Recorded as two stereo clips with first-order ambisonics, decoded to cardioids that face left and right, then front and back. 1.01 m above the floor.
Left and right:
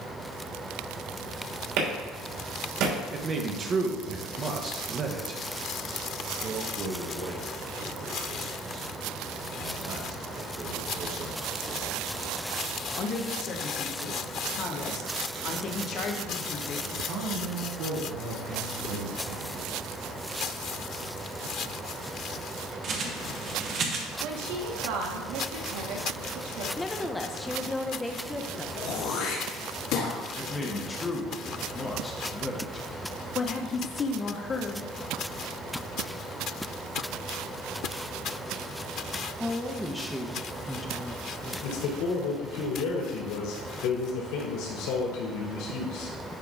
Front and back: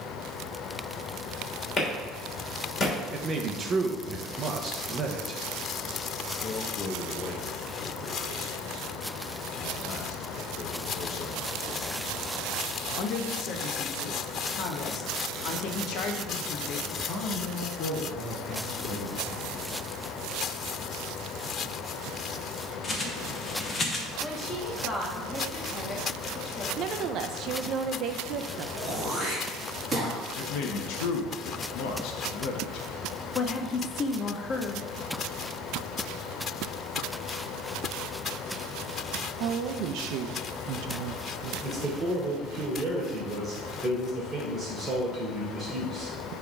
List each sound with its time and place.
1.8 s a clap: 70° right, 3 m
3.1 s a man speaking: 130° right, 0.8 m
6.4 s a man speaking: 45° right, 1.2 m
13.0 s a man speaking: 40° left, 1.0 m
16.9 s a man speaking: 50° right, 1.4 m
22.8 s a bird: 65° right, 0.9 m
24.2 s a woman speaking: 85° right, 1.4 m
26.8 s a woman speaking: 170° left, 0.5 m
28.8 s throat clearing: 100° left, 2 m
30.4 s a man speaking: 15° left, 1.1 m
33.4 s a woman speaking: 40° left, 0.5 m
39.4 s a woman speaking: straight behind, 0.6 m
41.6 s a man speaking: 100° left, 3 m